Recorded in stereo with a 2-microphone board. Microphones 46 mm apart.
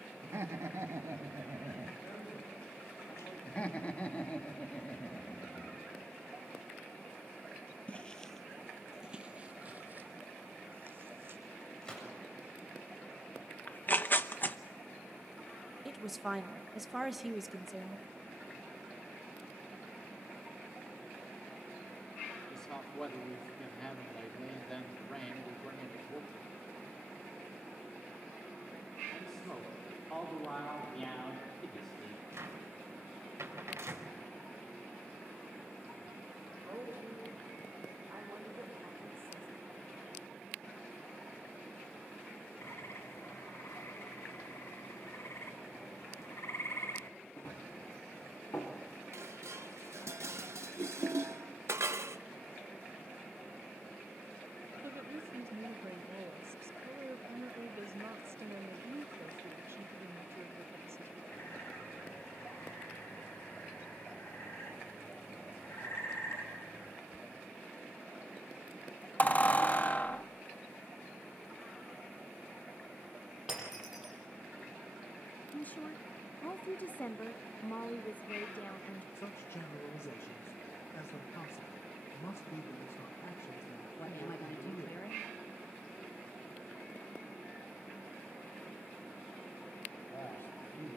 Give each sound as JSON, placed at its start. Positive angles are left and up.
{"t": 0.2, "sound": "laughter", "side_deg": -80, "distance_m": 2.5}
{"t": 2.0, "sound": "a woman speaking", "side_deg": 80, "distance_m": 7.5}
{"t": 3.5, "sound": "laughter", "side_deg": 30, "distance_m": 2.0}
{"t": 7.9, "sound": "footsteps", "side_deg": 25, "distance_m": 1.5}
{"t": 11.8, "sound": "a gunshot", "side_deg": 15, "distance_m": 7.5}
{"t": 13.7, "sound": "tearing paper", "side_deg": 45, "distance_m": 0.9}
{"t": 15.8, "sound": "a woman speaking", "side_deg": 0, "distance_m": 1.2}
{"t": 22.5, "sound": "a man speaking", "side_deg": 15, "distance_m": 3.0}
{"t": 29.1, "sound": "a man speaking", "side_deg": 10, "distance_m": 3.5}
{"t": 32.3, "sound": "a cupboard door", "side_deg": -75, "distance_m": 3.5}
{"t": 36.7, "sound": "a woman speaking", "side_deg": -60, "distance_m": 5.0}
{"t": 42.6, "sound": "a bird", "side_deg": 70, "distance_m": 1.5}
{"t": 47.4, "sound": "running footsteps", "side_deg": 70, "distance_m": 7.5}
{"t": 49.1, "sound": "dishes clattering", "side_deg": -75, "distance_m": 0.7}
{"t": 54.8, "sound": "a woman speaking", "side_deg": -60, "distance_m": 0.7}
{"t": 61.3, "sound": "a bird", "side_deg": 55, "distance_m": 6.0}
{"t": 67.1, "sound": "a squeak", "side_deg": 30, "distance_m": 0.8}
{"t": 73.5, "sound": "breaking glass", "side_deg": -10, "distance_m": 7.0}
{"t": 75.5, "sound": "a woman speaking", "side_deg": 35, "distance_m": 0.6}
{"t": 79.2, "sound": "a man speaking", "side_deg": 65, "distance_m": 1.3}
{"t": 84.0, "sound": "a woman speaking", "side_deg": 65, "distance_m": 1.1}
{"t": 89.9, "sound": "a man speaking", "side_deg": 45, "distance_m": 6.0}